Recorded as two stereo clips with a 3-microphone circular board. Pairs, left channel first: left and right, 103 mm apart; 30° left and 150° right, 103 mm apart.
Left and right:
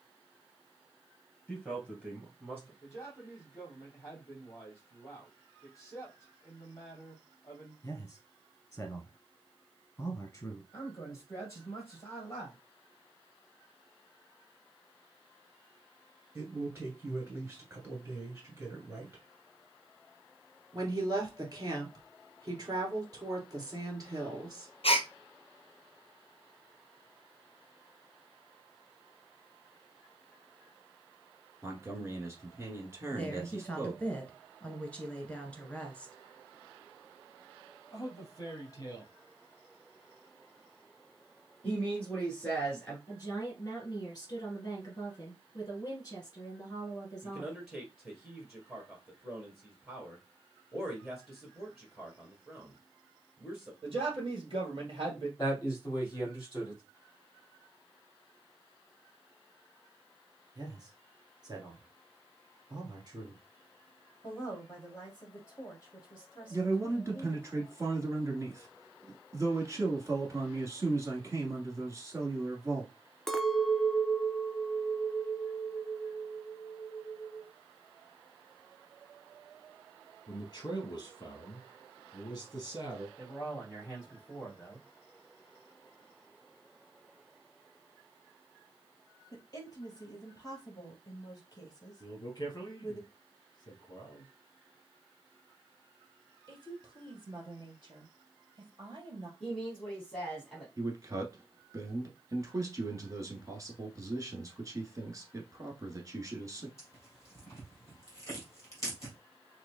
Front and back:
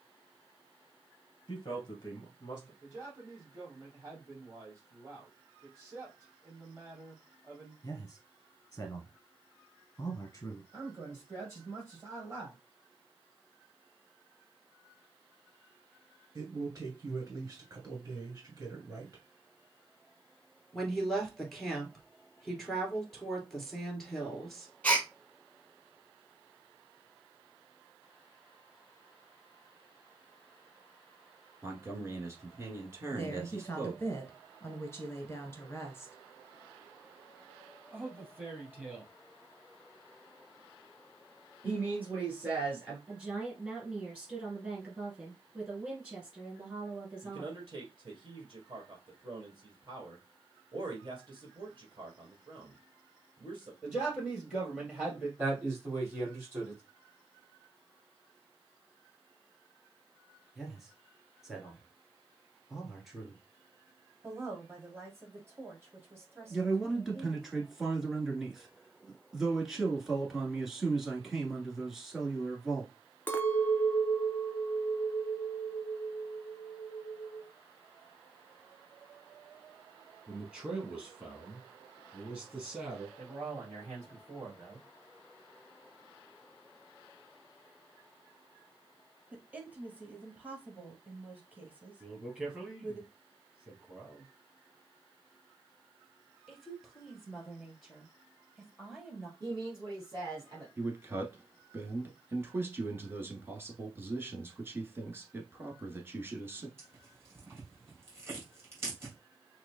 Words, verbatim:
He felt that they must have. The Japanese government had been wise throughout, except in the matter of an... Yes, said all. All are true. I'm going to scratch as much as I like. It will take you at least a couple of days to get it right. When he left the camp, he traveled toward the sand hills. Montgomery and his companion turned there as he, he found spoke. a bed on which he lay down to rest. Oh, the fairy tale. He means what he says. A giant mountaineer stood on the bank above him, with a Winchester in the hollow of his arm. He can undertake to heave Jakark off the throne and seize power, or he has to support Jakark on the throne. We're so the Japanese government had been... That is the way he understood it. Yes, said all. All are true. Below, by the lights of the torch which was thrust... Yet I wanted to penetrate farther underneath, though a chill fell upon me as soon as I came under those cellular vaults. When the trail was found, it was the saddle. They were all on your hands before, though. But intimacy is impossible in most cases. You'll go carefully, With said Coral. If you please, Mother Nature, if I am not... He means what he says, and... He would cut, bend, and twist you into those impossible positions which he thinks it proper that you should assume.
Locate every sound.
1.5 s a man speaking: 10° right, 1.6 m; by 2.7 s 25° right, 2 m
2.8 s a man speaking: 150° left, 3.5 m
7.8 s a man speaking: 55° left, 1.3 m
10.7 s a man speaking: 150° left, 4 m
16.4 s a man speaking: 135° right, 1.9 m
20.7 s a woman speaking: 55° right, 2 m
24.8 s a gasp: 105° left, 0.8 m
31.6 s a man speaking: 120° right, 1.5 m
33.1 s a woman speaking: 30° left, 1.3 m
37.9 s a man speaking: 140° left, 2.5 m
41.6 s a woman speaking: 155° left, 1.9 m
43.1 s a woman speaking: 135° left, 3 m
47.2 s a man speaking: 175° right, 2.0 m
53.8 s a man speaking: 60° right, 2 m
55.4 s a man speaking: 145° left, 3.5 m
60.5 s a man speaking: 65° right, 1.9 m
64.2 s a woman speaking: 145° left, 3 m
66.5 s a man speaking: 65° right, 1.5 m
73.3 s a clink: 10° left, 0.8 m
80.3 s a man speaking: 135° left, 2.5 m
83.2 s a man speaking: 150° left, 3.5 m
89.3 s a woman speaking: 140° left, 2 m
92.0 s a man speaking: 135° left, 2 m
96.5 s a woman speaking: 65° right, 2 m
99.4 s a woman speaking: 170° left, 3 m
100.8 s a man speaking: 105° right, 1.3 m
106.8 s tearing paper: 150° left, 3.5 m